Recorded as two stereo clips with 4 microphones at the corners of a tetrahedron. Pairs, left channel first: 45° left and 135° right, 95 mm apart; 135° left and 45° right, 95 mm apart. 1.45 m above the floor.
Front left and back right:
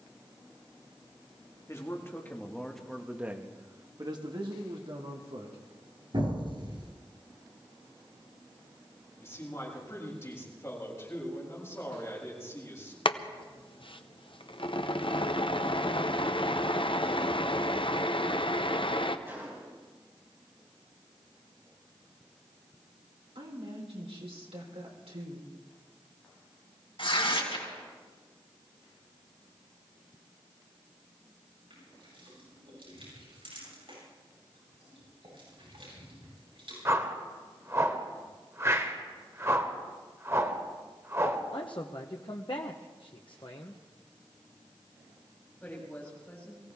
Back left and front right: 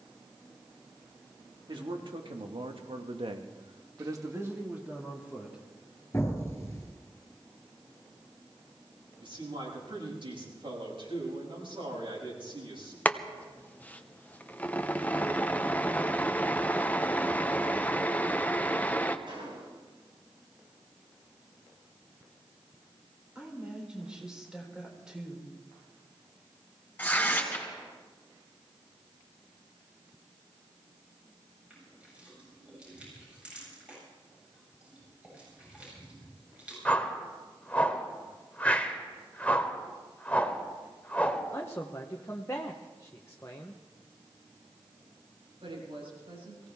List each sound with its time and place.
1.7 s a man speaking: 15° right, 2.5 m; by 6.0 s 130° right, 3.5 m
6.1 s an explosion: 160° right, 4 m
9.2 s a man speaking: 20° right, 7.5 m
13.1 s boiling: 60° left, 0.7 m
19.3 s a gunshot: 70° right, 4 m
23.4 s a woman speaking: 125° right, 4 m
27.0 s tearing paper: 65° left, 4 m
31.7 s crushing: 120° right, 9.5 m
36.9 s a whoosh: 160° right, 1.3 m
41.5 s a man speaking: 75° left, 1.0 m
45.6 s a woman speaking: 30° right, 8 m